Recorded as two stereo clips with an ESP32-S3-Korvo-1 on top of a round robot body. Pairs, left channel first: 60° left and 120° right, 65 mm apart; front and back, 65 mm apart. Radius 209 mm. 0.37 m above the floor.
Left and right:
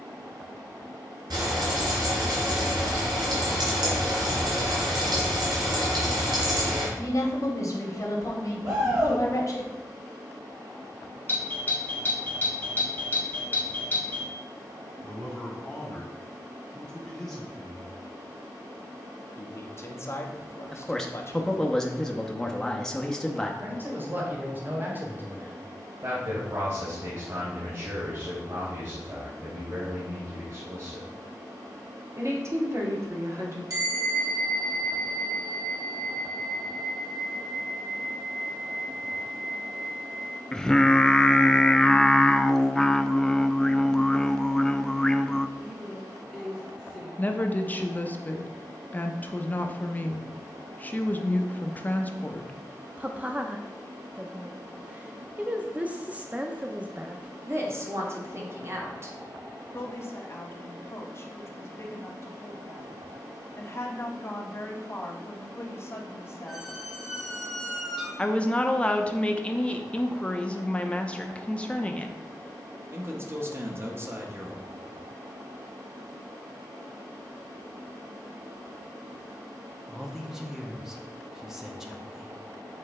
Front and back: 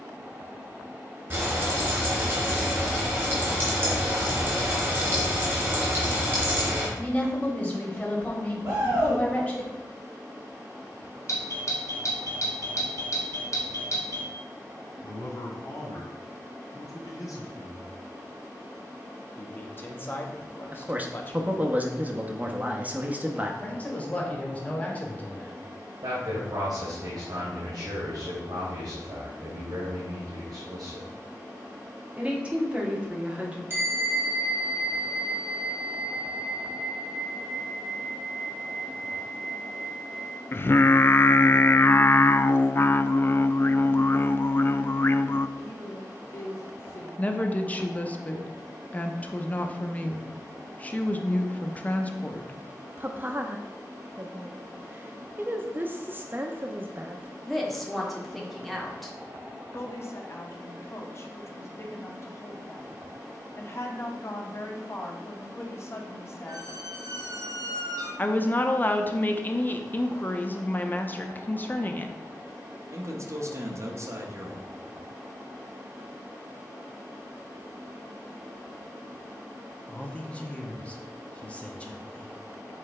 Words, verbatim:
Minäthän mă gândesc lui telefon mi mi părea rece. The lover of honor. Which will be his opinion? He peeked inside the Of forest. course, Popopo was invisible to mortal eyes, so he stood by. Prancer was lucky there was no accident in that. That bit of process takes time to mature, so obvious the fact that we rarely need to be explicit. In eighteen thirty-three, a hunter... Never did she lisp it, and 'twas not for me. She was mute from transport. Papa, it is this suspense that is bad. This wanted thinking out. Goldie set out in an approach which was big enough to hold them, and had not gone very far when Goody suddenly said, I was not allowed to make any inquiries of my master concerning it. England still stands outside Europe. All these years, she said gently,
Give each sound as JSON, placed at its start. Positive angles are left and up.
{"t": 1.3, "sound": "frying", "azimuth_deg": -125, "distance_m": 3.0}
{"t": 7.0, "sound": "a woman speaking", "azimuth_deg": 65, "distance_m": 1.7}
{"t": 8.6, "sound": "a shout", "azimuth_deg": -135, "distance_m": 3.0}
{"t": 11.3, "sound": "a doorbell", "azimuth_deg": 5, "distance_m": 1.6}
{"t": 15.0, "sound": "a man speaking", "azimuth_deg": -25, "distance_m": 2.5}
{"t": 19.4, "sound": "a man speaking", "azimuth_deg": 40, "distance_m": 1.4}
{"t": 20.7, "sound": "a man speaking", "azimuth_deg": 135, "distance_m": 1.0}
{"t": 23.6, "sound": "a man speaking", "azimuth_deg": -65, "distance_m": 1.9}
{"t": 26.0, "sound": "a man speaking", "azimuth_deg": -160, "distance_m": 3.5}
{"t": 32.2, "sound": "a woman speaking", "azimuth_deg": -115, "distance_m": 1.7}
{"t": 33.7, "sound": "a bell", "azimuth_deg": -130, "distance_m": 3.0}
{"t": 40.5, "sound": "singing", "azimuth_deg": -15, "distance_m": 0.5}
{"t": 45.6, "sound": "a woman speaking", "azimuth_deg": -25, "distance_m": 1.5}
{"t": 47.2, "sound": "a woman speaking", "azimuth_deg": 35, "distance_m": 1.0}
{"t": 53.0, "sound": "a woman speaking", "azimuth_deg": -170, "distance_m": 0.8}
{"t": 57.4, "sound": "a woman speaking", "azimuth_deg": -85, "distance_m": 1.8}
{"t": 59.7, "sound": "a woman speaking", "azimuth_deg": 25, "distance_m": 1.5}
{"t": 66.5, "sound": "a squeak", "azimuth_deg": 155, "distance_m": 1.3}
{"t": 68.2, "sound": "a woman speaking", "azimuth_deg": 10, "distance_m": 1.0}
{"t": 72.9, "sound": "a man speaking", "azimuth_deg": -160, "distance_m": 1.4}
{"t": 79.9, "sound": "a man speaking", "azimuth_deg": -45, "distance_m": 1.3}